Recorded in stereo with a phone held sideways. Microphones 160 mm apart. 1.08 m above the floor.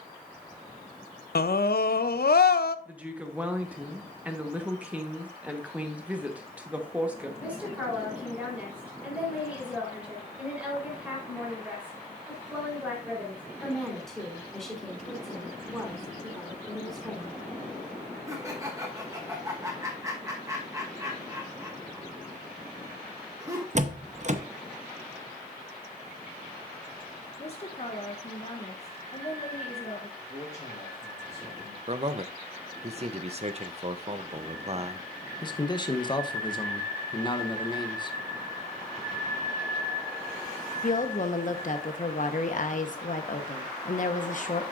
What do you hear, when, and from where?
1.4 s a scream: 75° left (ahead or behind), 0.5 m
2.9 s a woman speaking: 10° right (ahead or behind), 1.1 m
7.4 s a woman speaking: 10° right (ahead or behind), 3.5 m
13.6 s a woman speaking: centre (ahead or behind), 2.5 m
18.3 s laughter: 20° right (ahead or behind), 1.1 m
23.8 s a door slam: 45° right (ahead or behind), 0.6 m
27.4 s a woman speaking: 40° left (ahead or behind), 0.8 m
30.2 s a man speaking: 20° left (ahead or behind), 4 m
31.9 s a man speaking: 40° right (ahead or behind), 0.6 m
35.4 s a man speaking: 30° left (ahead or behind), 0.8 m
40.8 s a woman speaking: 55° left (ahead or behind), 0.9 m